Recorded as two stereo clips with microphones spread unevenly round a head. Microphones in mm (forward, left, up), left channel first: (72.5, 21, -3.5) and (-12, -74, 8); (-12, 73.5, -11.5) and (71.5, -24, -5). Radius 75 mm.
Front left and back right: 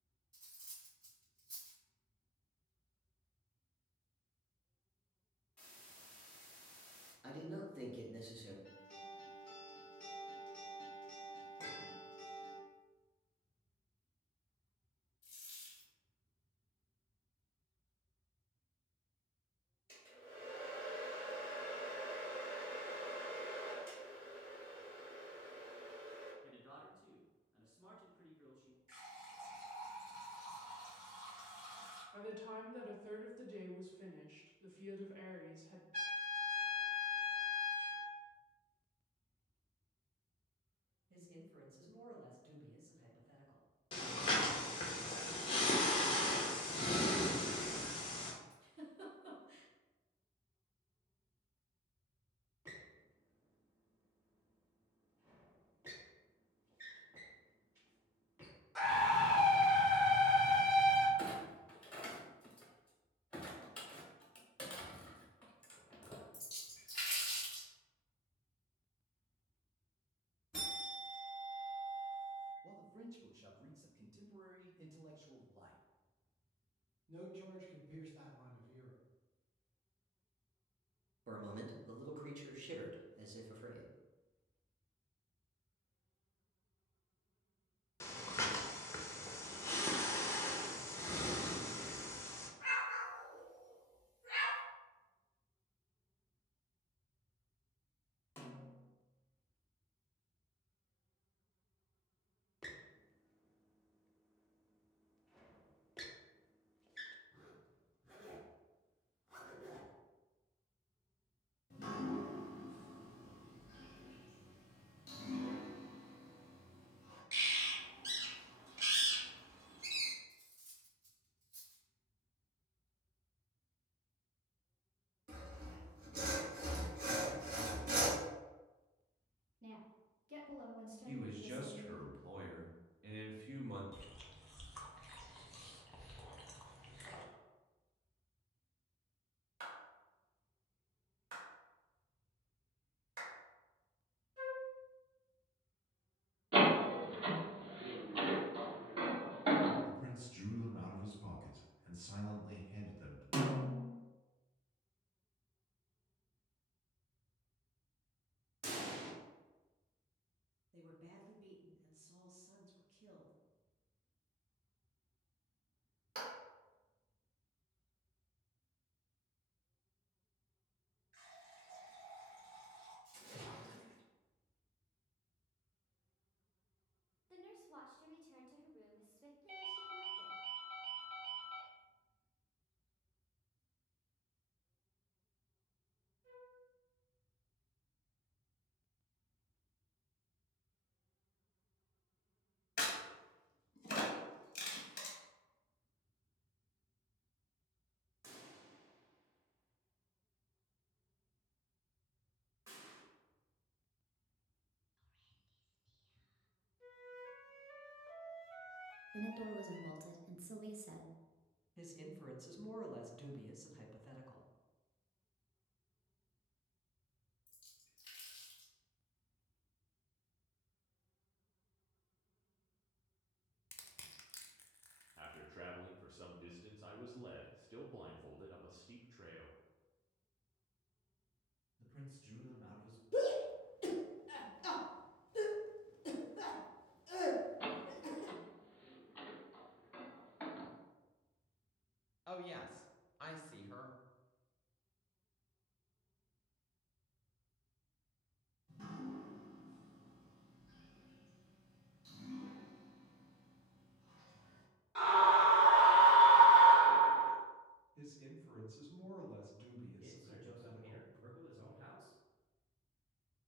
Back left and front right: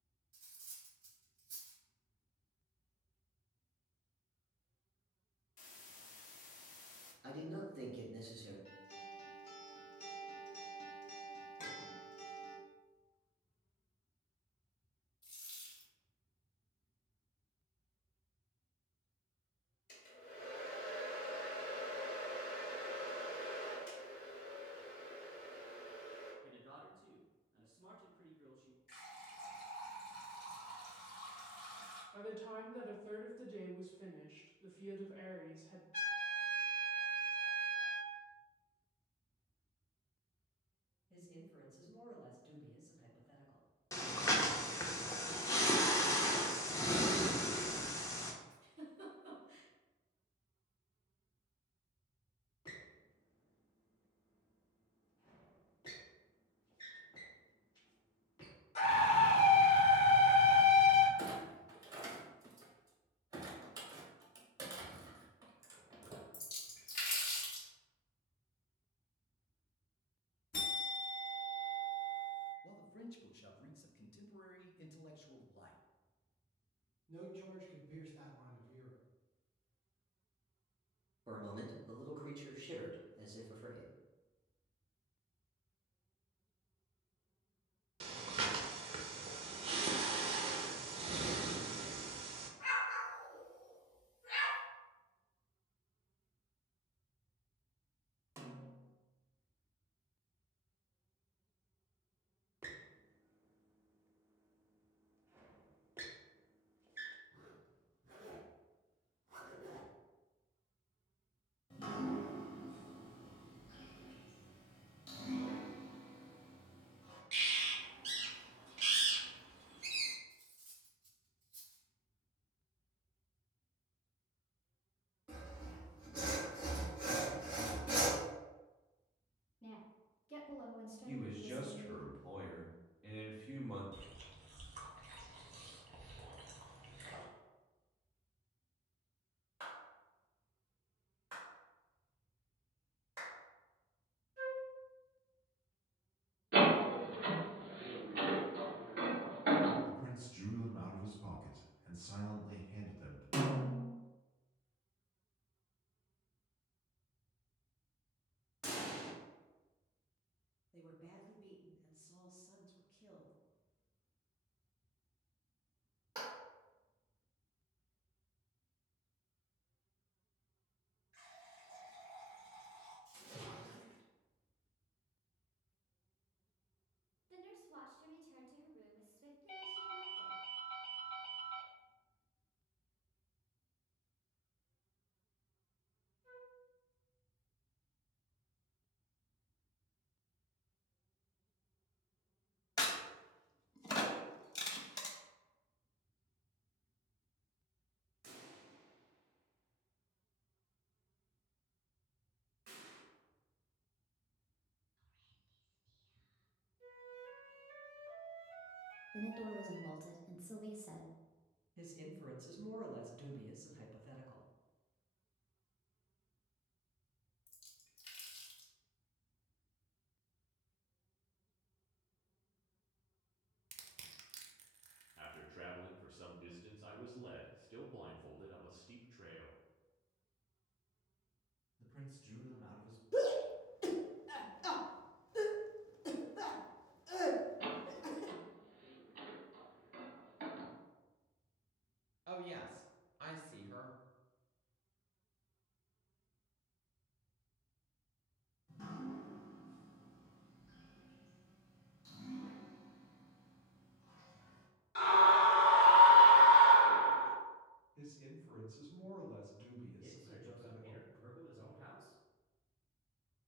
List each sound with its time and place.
0.3 s cutlery clinking: 70° right, 1.9 m
5.6 s a hiss: 125° left, 0.6 m
7.2 s a man speaking: 55° right, 2.0 m
8.7 s a guitar: 130° left, 0.8 m
11.6 s a clink: 120° left, 0.8 m
15.2 s a dropped coin: 80° left, 1.0 m
19.9 s a hair dryer: 155° left, 1.5 m
26.4 s a man speaking: 50° right, 1.3 m
28.9 s a running tap: 155° left, 1.7 m
32.1 s a woman speaking: 110° right, 1.4 m
35.9 s a trumpet: 175° left, 1.3 m
41.1 s a man speaking: 135° right, 1.3 m
43.9 s breathing: 75° left, 0.6 m
48.5 s a giggle: 90° right, 2.0 m
52.6 s a squeak: 175° left, 1.3 m
58.8 s a scream: 135° left, 0.7 m
61.2 s a clunk: 35° right, 0.9 m
66.3 s a splash: 135° left, 1.1 m
70.5 s a bell: 145° left, 1.4 m
72.6 s a man speaking: 155° left, 0.6 m
77.1 s a man speaking: 100° right, 1.0 m
81.3 s a man speaking: 115° right, 0.9 m
88.0 s breathing: 20° right, 0.5 m
92.6 s an explosion: 120° left, 1.1 m
98.4 s a snare drum: 15° right, 0.8 m
102.6 s a squeak: 50° right, 0.6 m
107.3 s a zipper: 50° right, 1.5 m
111.7 s dripping: 85° left, 1.0 m
117.3 s a bird: 70° right, 0.9 m
120.3 s cutlery clinking: 105° right, 1.9 m
125.3 s sawing: 130° right, 1.0 m
129.6 s a woman speaking: 175° right, 0.9 m
131.1 s a man speaking: 135° right, 0.9 m
133.9 s chewing: 35° right, 1.0 m
139.6 s a clap: 125° right, 1.4 m
144.4 s a flute: 85° right, 1.7 m
146.5 s a door slam: 85° right, 1.0 m
149.8 s a man speaking: 115° right, 1.7 m
153.3 s a snare drum: 95° right, 1.0 m
158.6 s a pop: 135° right, 1.4 m
160.7 s a woman speaking: 150° right, 0.7 m
166.2 s a clap: 120° right, 1.4 m
171.1 s a running tap: 115° right, 1.8 m
173.1 s a splash: 120° right, 1.6 m
177.3 s a woman speaking: 50° right, 0.7 m
179.5 s a ringtone: straight behind, 0.9 m
186.2 s a flute: 110° right, 1.8 m
192.8 s a crack: 70° left, 0.8 m
198.2 s a pop: 65° right, 1.3 m
205.0 s whispering: 45° right, 0.8 m
206.8 s a flute: 45° right, 0.6 m
209.1 s a woman speaking: 145° right, 0.6 m
211.8 s a man speaking: 45° right, 1.0 m
217.5 s a splash: 100° left, 0.7 m
223.7 s crushing: 25° right, 0.5 m
225.2 s a man speaking: 70° right, 0.5 m
231.8 s a man speaking: 135° right, 1.5 m
233.1 s a shout: 75° left, 0.6 m
237.6 s a door slam: 30° right, 0.8 m
242.3 s a woman speaking: 40° right, 0.7 m
248.7 s dripping: 170° right, 1.4 m
254.9 s a scream: 140° left, 1.2 m
257.9 s a man speaking: 90° right, 1.8 m
260.0 s a man speaking: 120° right, 0.7 m